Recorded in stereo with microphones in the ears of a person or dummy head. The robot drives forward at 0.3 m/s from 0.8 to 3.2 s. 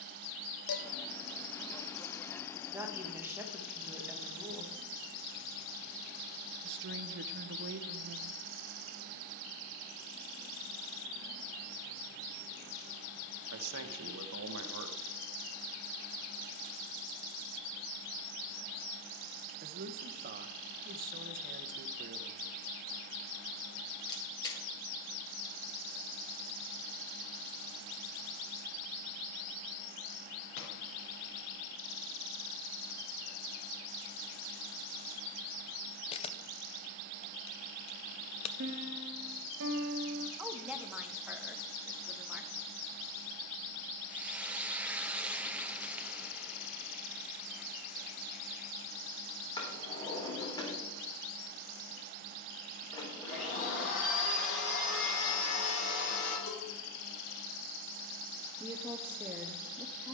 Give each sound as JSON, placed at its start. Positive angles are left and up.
{"t": 0.7, "sound": "dishes clattering", "side_deg": 65, "distance_m": 1.0}
{"t": 2.7, "sound": "a woman speaking", "side_deg": -15, "distance_m": 1.4}
{"t": 6.6, "sound": "a woman speaking", "side_deg": -60, "distance_m": 0.6}
{"t": 13.5, "sound": "a man speaking", "side_deg": -75, "distance_m": 0.9}
{"t": 19.6, "sound": "a man speaking", "side_deg": -45, "distance_m": 0.9}
{"t": 24.1, "sound": "a camera shutter", "side_deg": 25, "distance_m": 2.0}
{"t": 30.6, "sound": "a pop", "side_deg": 55, "distance_m": 4.0}
{"t": 36.1, "sound": "a camera shutter", "side_deg": 35, "distance_m": 0.6}
{"t": 38.6, "sound": "a piano", "side_deg": -60, "distance_m": 1.2}
{"t": 40.4, "sound": "a woman speaking", "side_deg": -10, "distance_m": 1.0}
{"t": 44.1, "sound": "frying", "side_deg": -5, "distance_m": 0.6}
{"t": 49.6, "sound": "a drawer", "side_deg": 25, "distance_m": 3.0}
{"t": 53.3, "sound": "a blender", "side_deg": 70, "distance_m": 6.0}
{"t": 56.5, "sound": "a bell", "side_deg": 80, "distance_m": 4.5}
{"t": 58.6, "sound": "a woman speaking", "side_deg": -10, "distance_m": 0.7}